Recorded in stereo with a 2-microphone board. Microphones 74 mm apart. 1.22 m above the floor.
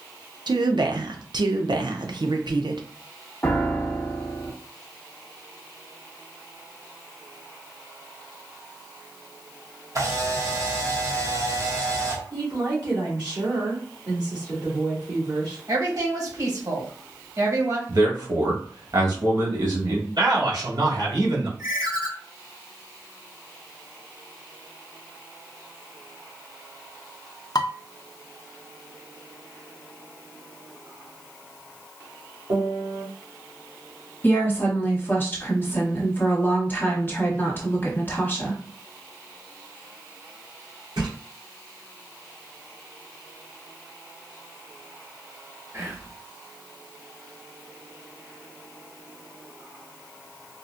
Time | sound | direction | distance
0.5 | a woman speaking | 75° right (ahead or behind) | 0.6 m
3.4 | a piano | 25° left (ahead or behind) | 0.9 m
9.9 | a camera shutter | 50° right (ahead or behind) | 0.9 m
12.3 | a woman speaking | 65° right (ahead or behind) | 1.7 m
15.7 | a woman speaking | 50° right (ahead or behind) | 1.3 m
17.9 | a man speaking | 55° right (ahead or behind) | 1.4 m
20.2 | a man speaking | 75° right (ahead or behind) | 1.9 m
21.6 | a ringtone | 65° right (ahead or behind) | 1.7 m
27.6 | dishes clattering | 60° left (ahead or behind) | 0.6 m
32.5 | a piano | 65° right (ahead or behind) | 1.6 m
34.2 | a woman speaking | 30° left (ahead or behind) | 1.1 m
41.0 | a splash | 80° right | 2.0 m
45.7 | whispering | 45° right (ahead or behind) | 1.1 m